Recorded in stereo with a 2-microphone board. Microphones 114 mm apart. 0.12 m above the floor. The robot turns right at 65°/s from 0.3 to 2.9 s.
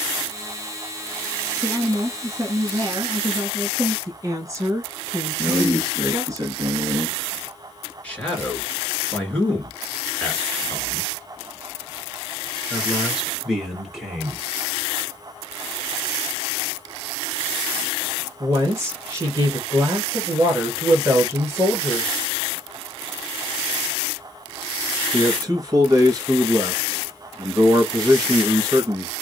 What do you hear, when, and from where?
1.6 s a woman speaking: 155° right, 1.6 m; by 4.0 s 75° right, 1.6 m
4.0 s a woman speaking: 30° right (ahead or behind), 1.2 m
5.4 s a man speaking: 35° right (ahead or behind), 1.7 m
8.0 s a man speaking: 10° left (ahead or behind), 1.6 m
12.7 s a man speaking: 5° right (ahead or behind), 1.6 m
18.4 s a woman speaking: 25° right (ahead or behind), 1.8 m
25.1 s a man speaking: 35° right (ahead or behind), 1.3 m